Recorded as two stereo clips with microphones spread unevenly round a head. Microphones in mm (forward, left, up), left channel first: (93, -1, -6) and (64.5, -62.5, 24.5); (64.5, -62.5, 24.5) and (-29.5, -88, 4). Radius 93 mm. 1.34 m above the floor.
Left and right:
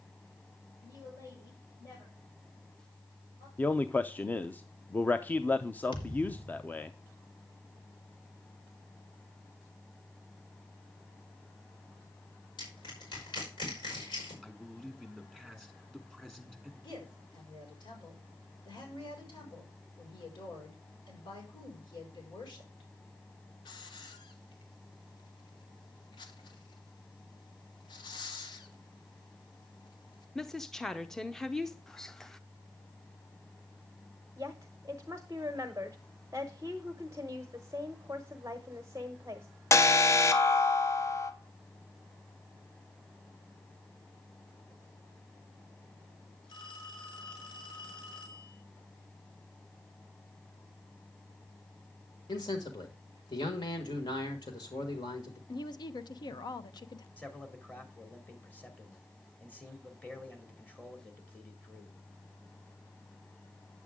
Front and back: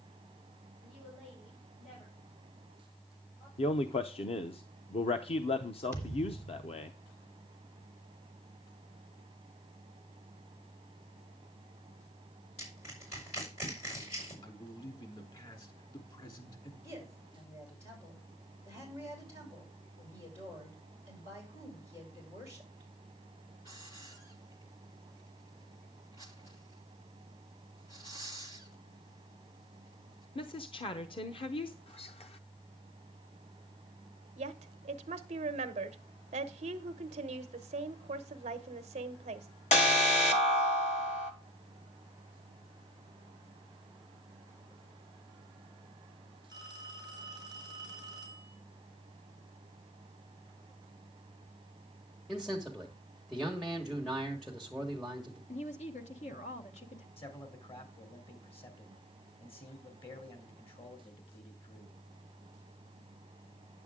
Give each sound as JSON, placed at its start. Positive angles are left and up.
{"t": 0.8, "sound": "a woman speaking", "azimuth_deg": 35, "distance_m": 6.5}
{"t": 3.6, "sound": "a man speaking", "azimuth_deg": -5, "distance_m": 0.7}
{"t": 5.9, "sound": "a thud", "azimuth_deg": 75, "distance_m": 2.0}
{"t": 12.6, "sound": "crushing", "azimuth_deg": 70, "distance_m": 5.5}
{"t": 14.4, "sound": "a man speaking", "azimuth_deg": -20, "distance_m": 3.0}
{"t": 16.8, "sound": "a woman speaking", "azimuth_deg": 70, "distance_m": 5.0}
{"t": 23.6, "sound": "a hiss", "azimuth_deg": 85, "distance_m": 1.0}
{"t": 30.4, "sound": "a woman speaking", "azimuth_deg": -20, "distance_m": 0.7}
{"t": 31.9, "sound": "whispering", "azimuth_deg": -5, "distance_m": 0.9}
{"t": 34.4, "sound": "a woman speaking", "azimuth_deg": 175, "distance_m": 0.8}
{"t": 39.7, "sound": "an alarm", "azimuth_deg": 35, "distance_m": 1.4}
{"t": 46.5, "sound": "a phone ringing", "azimuth_deg": 90, "distance_m": 3.5}
{"t": 52.3, "sound": "a man speaking", "azimuth_deg": 105, "distance_m": 1.4}
{"t": 55.5, "sound": "a woman speaking", "azimuth_deg": 45, "distance_m": 1.0}
{"t": 57.2, "sound": "a man speaking", "azimuth_deg": -5, "distance_m": 3.0}